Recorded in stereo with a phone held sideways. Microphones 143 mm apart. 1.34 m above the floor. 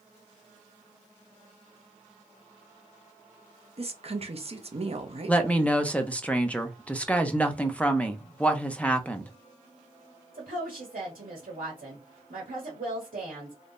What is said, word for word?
This country suits me all right. Let me know, said the stranger. Disguise nothing from me. What has happened? Suppose, she said to Mister Watson, my present will stands,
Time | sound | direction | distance
3.8 | a woman speaking | 45° right (ahead or behind) | 0.7 m
5.3 | a woman speaking | 10° left (ahead or behind) | 0.6 m
10.3 | a woman speaking | 80° right | 1.7 m